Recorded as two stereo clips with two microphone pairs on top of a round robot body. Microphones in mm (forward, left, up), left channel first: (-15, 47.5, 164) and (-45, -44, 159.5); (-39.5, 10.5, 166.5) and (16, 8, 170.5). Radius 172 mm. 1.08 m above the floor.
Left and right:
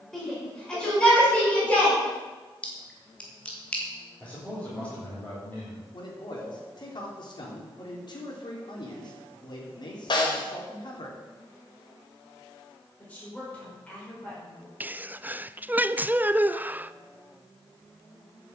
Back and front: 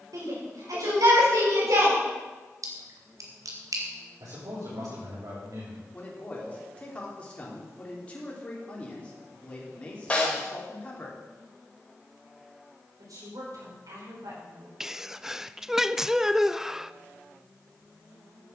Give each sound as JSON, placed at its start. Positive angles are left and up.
{"t": 0.1, "sound": "a shout", "azimuth_deg": -15, "distance_m": 5.0}
{"t": 2.6, "sound": "a splash", "azimuth_deg": -5, "distance_m": 2.5}
{"t": 4.2, "sound": "a man speaking", "azimuth_deg": 0, "distance_m": 5.0}
{"t": 5.9, "sound": "a man speaking", "azimuth_deg": 110, "distance_m": 3.5}
{"t": 10.1, "sound": "a snare drum", "azimuth_deg": 110, "distance_m": 2.5}
{"t": 13.0, "sound": "a woman speaking", "azimuth_deg": -5, "distance_m": 5.0}
{"t": 14.8, "sound": "a sneeze", "azimuth_deg": -85, "distance_m": 0.6}